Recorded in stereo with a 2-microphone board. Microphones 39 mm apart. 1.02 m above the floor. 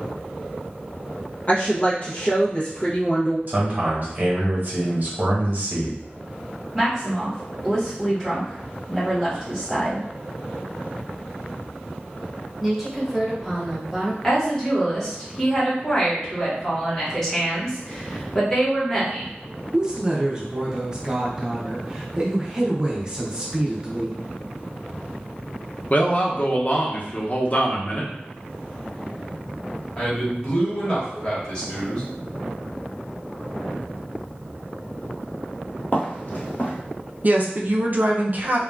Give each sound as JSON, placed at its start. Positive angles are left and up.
{"t": 1.5, "sound": "a woman speaking", "side_deg": 35, "distance_m": 0.6}
{"t": 3.5, "sound": "a man speaking", "side_deg": -40, "distance_m": 1.1}
{"t": 6.7, "sound": "a woman speaking", "side_deg": 5, "distance_m": 1.1}
{"t": 12.6, "sound": "a woman speaking", "side_deg": -5, "distance_m": 0.9}
{"t": 14.2, "sound": "a woman speaking", "side_deg": 10, "distance_m": 1.2}
{"t": 19.7, "sound": "a woman speaking", "side_deg": -20, "distance_m": 0.6}
{"t": 25.9, "sound": "a man speaking", "side_deg": 40, "distance_m": 0.7}
{"t": 30.0, "sound": "a man speaking", "side_deg": 30, "distance_m": 1.2}
{"t": 35.9, "sound": "footsteps", "side_deg": 40, "distance_m": 1.3}
{"t": 37.2, "sound": "a woman speaking", "side_deg": -50, "distance_m": 0.5}